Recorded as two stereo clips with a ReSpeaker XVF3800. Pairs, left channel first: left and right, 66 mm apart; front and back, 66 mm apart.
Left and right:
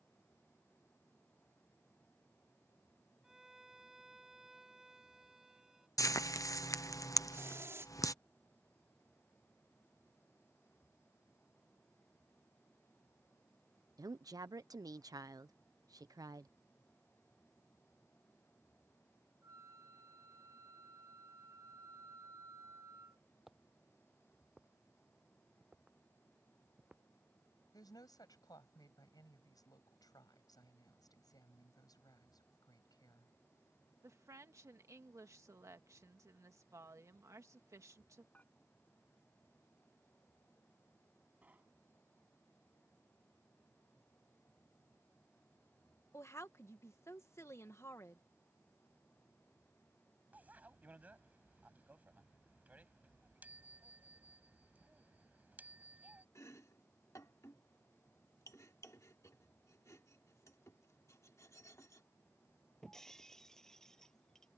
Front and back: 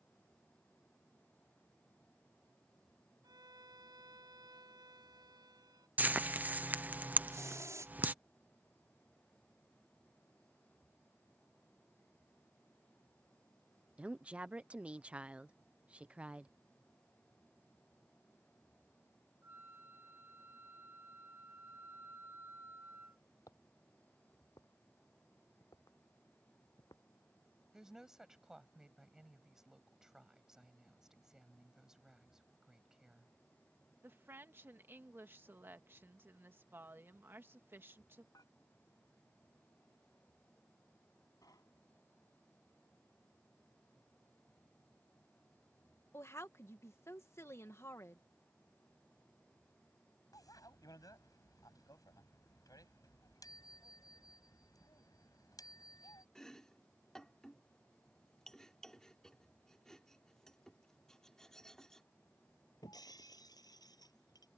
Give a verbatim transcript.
Don't jabber it to me, child, she cried. There's no such cloth made by any of these local tribes, I announced, examining those rags with great care. The French and English selections in this volume are sufficient to... Oh, how could you be so silly and horrid? You want to do it? I'll go for it, man. Ready?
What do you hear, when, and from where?
3.2 s a violin: 175° right
6.0 s frying: 115° left
7.3 s a hiss: 140° right
14.0 s a woman speaking: 105° right
19.4 s a flute: 125° right
23.5 s footsteps: 5° right; by 27.0 s 15° right
27.7 s a woman speaking: 100° left
34.0 s a woman speaking: 125° right
38.3 s dishes clattering: 25° left
41.4 s knocking: 25° right
46.1 s a woman speaking: 45° left
50.3 s a bicycle bell: 25° right
56.4 s chopping: 80° left
62.8 s breaking glass: 10° left